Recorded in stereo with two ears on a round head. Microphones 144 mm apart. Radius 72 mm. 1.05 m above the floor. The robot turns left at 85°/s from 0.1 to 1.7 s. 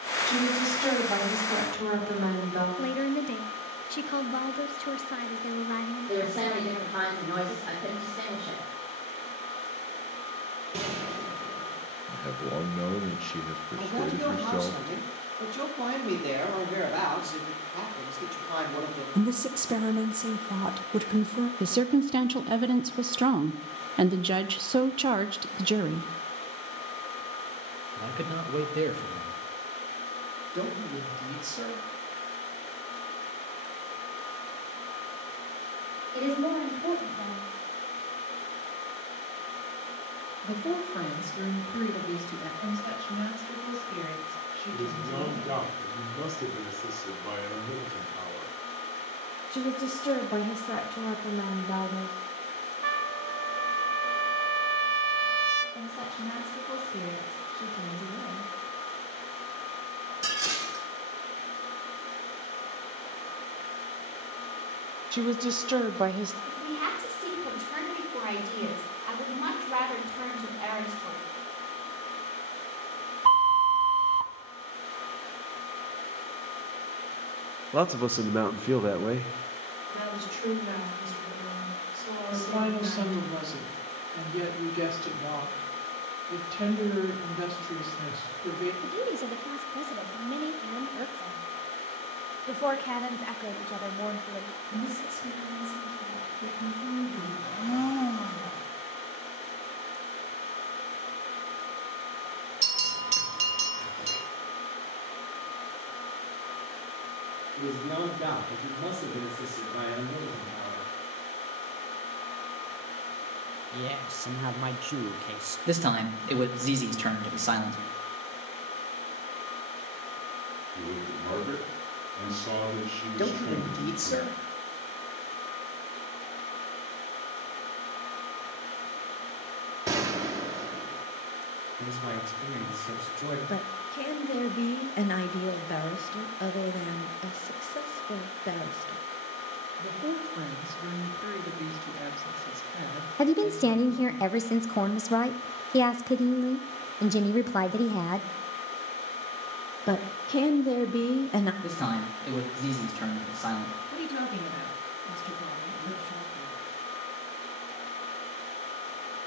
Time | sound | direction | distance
0.3 | a woman speaking | 55° left | 5.5 m
2.8 | a woman speaking | 60° left (ahead or behind) | 0.6 m
6.1 | a woman speaking | 20° right (ahead or behind) | 4 m
10.7 | a gunshot | 40° right (ahead or behind) | 1.1 m
12.1 | a man speaking | 5° left (ahead or behind) | 0.8 m
13.8 | a man speaking | 45° right (ahead or behind) | 3.5 m
19.1 | a woman speaking | 30° right (ahead or behind) | 0.7 m
21.6 | a woman speaking | 35° right (ahead or behind) | 0.5 m
28.0 | a man speaking | 45° right (ahead or behind) | 1.0 m
30.5 | a man speaking | 55° right (ahead or behind) | 2.5 m
36.1 | a woman speaking | 75° right (ahead or behind) | 5.5 m
40.4 | a woman speaking | 15° left (ahead or behind) | 2.5 m
42.6 | a woman speaking | 75° right (ahead or behind) | 4.5 m
44.7 | a man speaking | 20° right (ahead or behind) | 3.5 m
49.5 | a woman speaking | 30° left (ahead or behind) | 1.3 m
52.8 | a trumpet | 85° right | 0.9 m
55.8 | a woman speaking | centre (ahead or behind) | 3 m
60.2 | dishes clattering | 25° right (ahead or behind) | 2 m
65.1 | a woman speaking | 30° right (ahead or behind) | 0.8 m
66.5 | a woman speaking | 35° right (ahead or behind) | 3.5 m
73.2 | a flute | 40° right (ahead or behind) | 0.5 m
77.7 | a man speaking | 15° right (ahead or behind) | 0.6 m
79.9 | a woman speaking | 80° right | 4.5 m
82.3 | a woman speaking | 35° right (ahead or behind) | 3 m
88.8 | a woman speaking | 45° right (ahead or behind) | 1.2 m
92.5 | a woman speaking | 10° left (ahead or behind) | 1.0 m
94.7 | a woman speaking | 40° right (ahead or behind) | 5.5 m
97.4 | a blender | 20° left (ahead or behind) | 1.2 m
102.6 | a bell | 45° right (ahead or behind) | 2 m
107.6 | a man speaking | 75° right (ahead or behind) | 2.5 m
113.7 | a woman speaking | 40° right (ahead or behind) | 0.7 m
115.7 | a man speaking | 50° right (ahead or behind) | 1.3 m
120.8 | a man speaking | 45° right (ahead or behind) | 3 m
123.2 | a man speaking | 75° left (ahead or behind) | 1.6 m
129.9 | a gunshot | 20° right (ahead or behind) | 0.6 m
131.8 | a man speaking | 60° right (ahead or behind) | 3 m
133.5 | a woman speaking | 55° left (ahead or behind) | 0.9 m
139.8 | a woman speaking | 70° right (ahead or behind) | 1.4 m
143.2 | a woman speaking | 20° left (ahead or behind) | 0.6 m
149.9 | a woman speaking | 25° left (ahead or behind) | 0.6 m
151.6 | a man speaking | centre (ahead or behind) | 1.7 m
153.9 | a woman speaking | 75° left (ahead or behind) | 1.9 m